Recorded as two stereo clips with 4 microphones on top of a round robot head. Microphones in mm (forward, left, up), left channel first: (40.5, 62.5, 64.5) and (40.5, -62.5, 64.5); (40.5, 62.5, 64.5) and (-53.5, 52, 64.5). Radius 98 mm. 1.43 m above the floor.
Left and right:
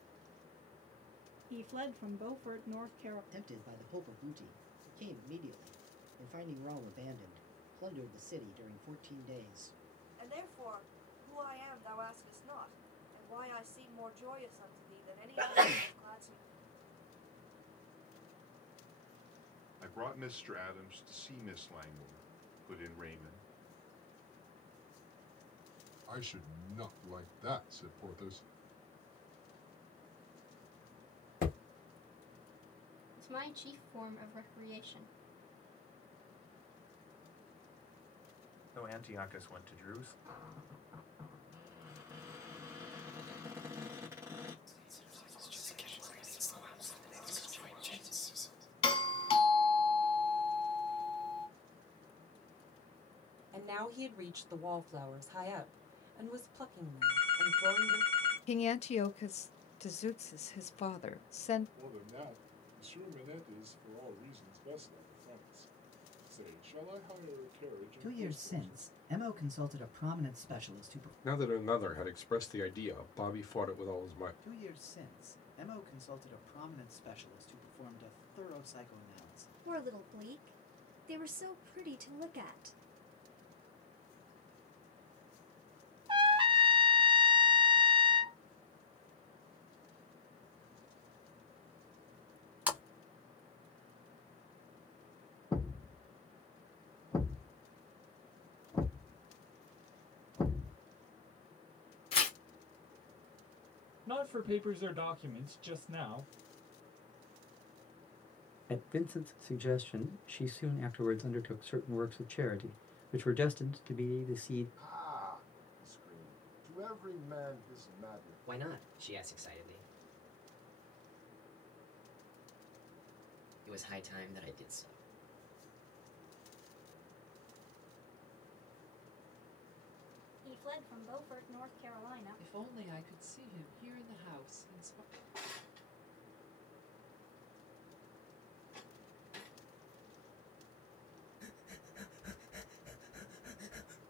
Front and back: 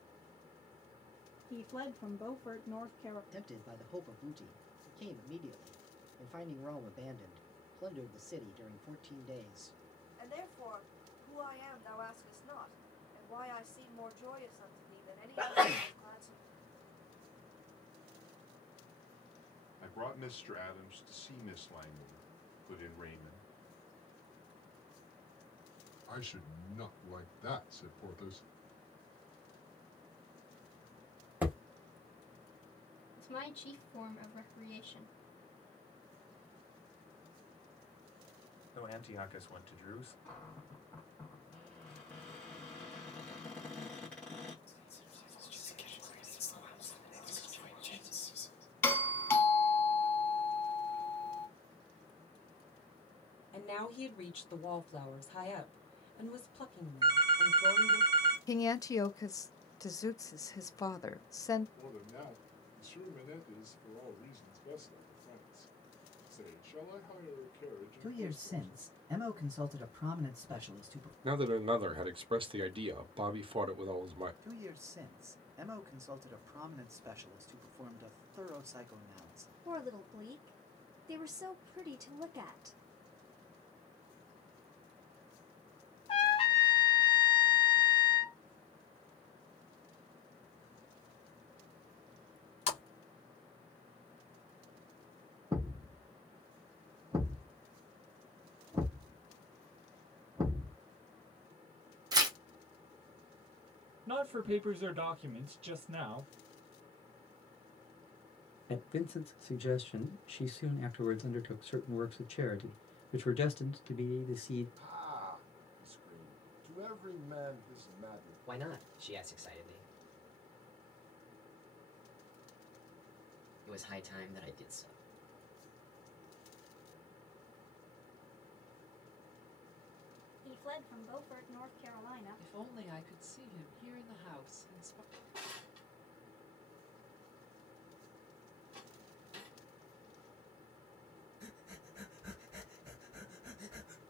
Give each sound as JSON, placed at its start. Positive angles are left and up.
{"t": 1.5, "sound": "a woman speaking", "azimuth_deg": -65, "distance_m": 0.6}
{"t": 3.3, "sound": "a man speaking", "azimuth_deg": -80, "distance_m": 0.7}
{"t": 10.2, "sound": "a woman speaking", "azimuth_deg": -50, "distance_m": 1.1}
{"t": 15.4, "sound": "a sneeze", "azimuth_deg": -95, "distance_m": 0.9}
{"t": 19.8, "sound": "a man speaking", "azimuth_deg": -10, "distance_m": 0.8}
{"t": 26.1, "sound": "a man speaking", "azimuth_deg": -40, "distance_m": 1.4}
{"t": 31.4, "sound": "hammering", "azimuth_deg": 120, "distance_m": 1.1}
{"t": 33.2, "sound": "a woman speaking", "azimuth_deg": -30, "distance_m": 1.4}
{"t": 38.8, "sound": "a man speaking", "azimuth_deg": 15, "distance_m": 1.0}
{"t": 40.2, "sound": "a cupboard door", "azimuth_deg": -60, "distance_m": 0.8}
{"t": 44.7, "sound": "whispering", "azimuth_deg": 0, "distance_m": 0.9}
{"t": 48.8, "sound": "a doorbell", "azimuth_deg": 65, "distance_m": 1.4}
{"t": 53.5, "sound": "a woman speaking", "azimuth_deg": -25, "distance_m": 1.2}
{"t": 57.0, "sound": "a phone ringing", "azimuth_deg": 145, "distance_m": 1.0}
{"t": 58.5, "sound": "a woman speaking", "azimuth_deg": 60, "distance_m": 0.5}
{"t": 61.8, "sound": "a man speaking", "azimuth_deg": -50, "distance_m": 1.0}
{"t": 68.0, "sound": "a man speaking", "azimuth_deg": -115, "distance_m": 1.3}
{"t": 71.2, "sound": "a man speaking", "azimuth_deg": 155, "distance_m": 0.7}
{"t": 74.4, "sound": "a man speaking", "azimuth_deg": 125, "distance_m": 0.9}
{"t": 79.7, "sound": "a woman speaking", "azimuth_deg": -110, "distance_m": 0.7}
{"t": 86.1, "sound": "a trumpet", "azimuth_deg": -40, "distance_m": 0.5}
{"t": 92.7, "sound": "a splash", "azimuth_deg": -15, "distance_m": 0.7}
{"t": 95.5, "sound": "a thud", "azimuth_deg": 155, "distance_m": 0.8}
{"t": 102.1, "sound": "tearing paper", "azimuth_deg": 145, "distance_m": 0.5}
{"t": 104.1, "sound": "a man speaking", "azimuth_deg": -150, "distance_m": 0.8}
{"t": 108.7, "sound": "a man speaking", "azimuth_deg": 15, "distance_m": 0.8}
{"t": 114.8, "sound": "a man speaking", "azimuth_deg": -155, "distance_m": 0.8}
{"t": 118.5, "sound": "a man speaking", "azimuth_deg": -105, "distance_m": 1.0}
{"t": 123.7, "sound": "a man speaking", "azimuth_deg": -100, "distance_m": 1.2}
{"t": 130.4, "sound": "a woman speaking", "azimuth_deg": -30, "distance_m": 1.4}
{"t": 132.4, "sound": "a woman speaking", "azimuth_deg": -80, "distance_m": 1.0}
{"t": 135.1, "sound": "a drawer", "azimuth_deg": -165, "distance_m": 1.2}
{"t": 141.4, "sound": "breathing", "azimuth_deg": 155, "distance_m": 1.4}